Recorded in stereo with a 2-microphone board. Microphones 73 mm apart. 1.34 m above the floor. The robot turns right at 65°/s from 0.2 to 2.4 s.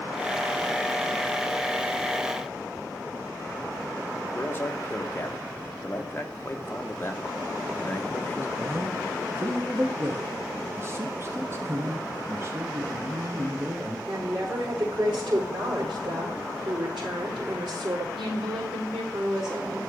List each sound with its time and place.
4.3 s a man speaking: 30° left (ahead or behind), 0.8 m
8.6 s a man speaking: 35° right (ahead or behind), 0.7 m
14.1 s a woman speaking: 75° right (ahead or behind), 3.5 m
18.2 s a woman speaking: 80° right, 3.5 m